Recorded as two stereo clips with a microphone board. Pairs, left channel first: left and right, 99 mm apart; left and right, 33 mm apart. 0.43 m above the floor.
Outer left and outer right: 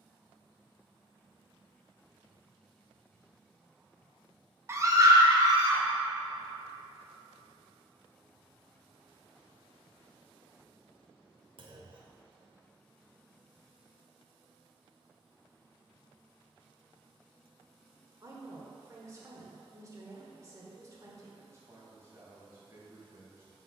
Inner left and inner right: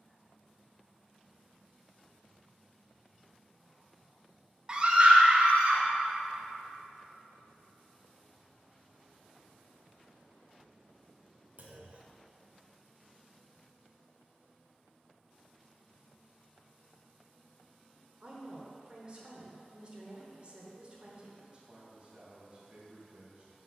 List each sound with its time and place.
4.7 s a scream: 25° right (ahead or behind), 0.8 m; by 5.8 s 50° right (ahead or behind), 1.4 m
11.6 s a clunk: 55° right (ahead or behind), 0.8 m
18.2 s a woman speaking: 35° right (ahead or behind), 1.1 m
21.4 s a man speaking: 30° right (ahead or behind), 2 m